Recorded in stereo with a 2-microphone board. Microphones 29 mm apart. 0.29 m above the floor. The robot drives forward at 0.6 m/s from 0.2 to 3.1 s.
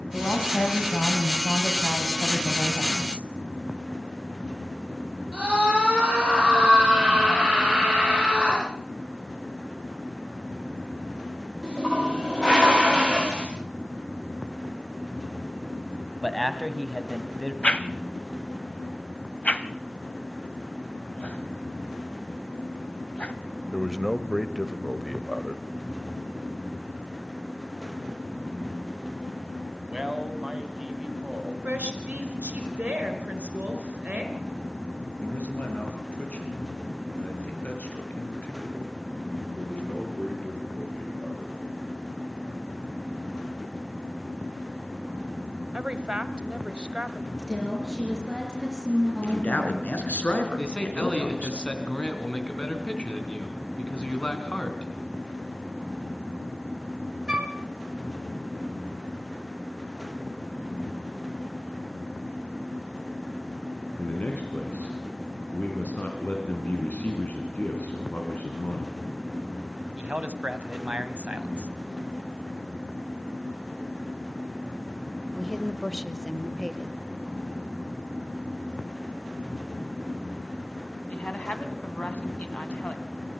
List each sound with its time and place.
0.1 s a woman speaking: 45° left (ahead or behind), 3 m; by 3.3 s 55° left (ahead or behind), 2.5 m
5.3 s a scream: 40° right (ahead or behind), 8.5 m
11.6 s a toilet flushing: 15° right (ahead or behind), 6 m
16.2 s a man speaking: 5° left (ahead or behind), 2.5 m
17.6 s a whoosh: 50° left (ahead or behind), 1.1 m
23.7 s a man speaking: 10° left (ahead or behind), 0.9 m
29.9 s a man speaking: 35° right (ahead or behind), 2.5 m
31.6 s a woman speaking: 60° right (ahead or behind), 4 m
35.2 s a man speaking: 60° left (ahead or behind), 5 m
39.5 s a man speaking: 50° left (ahead or behind), 8.5 m
45.7 s a woman speaking: 40° right (ahead or behind), 1.4 m
47.4 s a woman speaking: 20° left (ahead or behind), 4.5 m
49.2 s a man speaking: 60° left (ahead or behind), 4 m
50.6 s a man speaking: 40° left (ahead or behind), 3.5 m
57.3 s a flute: 25° right (ahead or behind), 1.6 m
64.0 s a man speaking: 70° left (ahead or behind), 2.5 m
70.0 s a man speaking: 55° right (ahead or behind), 1.5 m
75.3 s a woman speaking: 15° left (ahead or behind), 0.9 m
81.1 s a woman speaking: 55° left (ahead or behind), 2.0 m